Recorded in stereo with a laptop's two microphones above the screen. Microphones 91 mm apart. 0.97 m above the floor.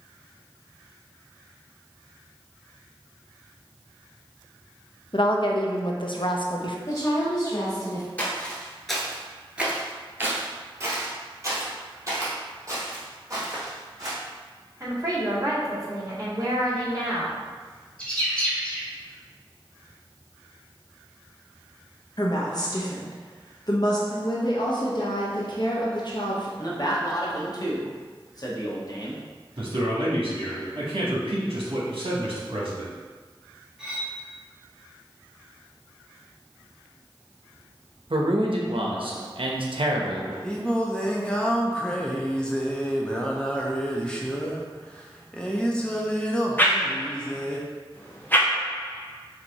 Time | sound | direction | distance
5.1 | a woman speaking | 60° left (ahead or behind) | 0.6 m
6.9 | a woman speaking | 35° left (ahead or behind) | 1.1 m
8.2 | footsteps | 15° left (ahead or behind) | 1.0 m
14.8 | a woman speaking | 40° right (ahead or behind) | 2.0 m
18.0 | a bird | 10° left (ahead or behind) | 1.7 m
22.2 | a woman speaking | 45° left (ahead or behind) | 1.0 m
24.1 | a woman speaking | 55° left (ahead or behind) | 1.2 m
26.6 | a man speaking | 45° left (ahead or behind) | 1.0 m
29.6 | a man speaking | 75° right (ahead or behind) | 1.5 m
33.8 | cutlery clinking | 5° right (ahead or behind) | 1.4 m
38.1 | a man speaking | 70° right (ahead or behind) | 0.8 m
40.4 | singing | 10° left (ahead or behind) | 0.6 m
46.6 | a whoosh | 20° left (ahead or behind) | 0.8 m